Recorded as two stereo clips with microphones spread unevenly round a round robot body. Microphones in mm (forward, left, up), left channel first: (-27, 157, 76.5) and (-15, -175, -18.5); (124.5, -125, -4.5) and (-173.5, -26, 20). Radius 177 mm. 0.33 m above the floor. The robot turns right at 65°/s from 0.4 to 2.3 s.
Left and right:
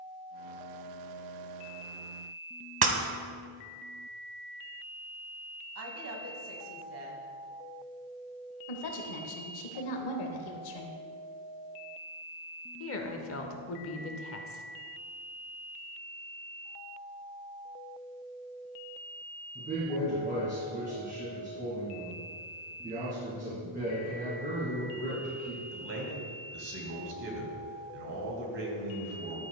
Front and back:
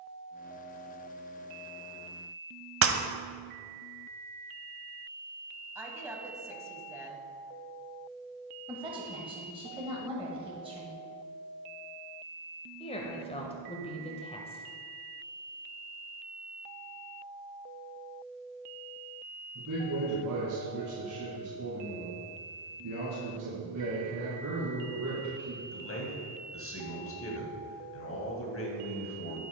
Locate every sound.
2.8 s breaking glass: 150° right, 1.0 m
5.8 s a woman speaking: 115° right, 2.0 m
8.7 s a woman speaking: 85° left, 1.4 m
12.8 s a woman speaking: 40° left, 1.1 m
19.6 s a man speaking: 160° right, 3.5 m
25.7 s a man speaking: 50° right, 2.5 m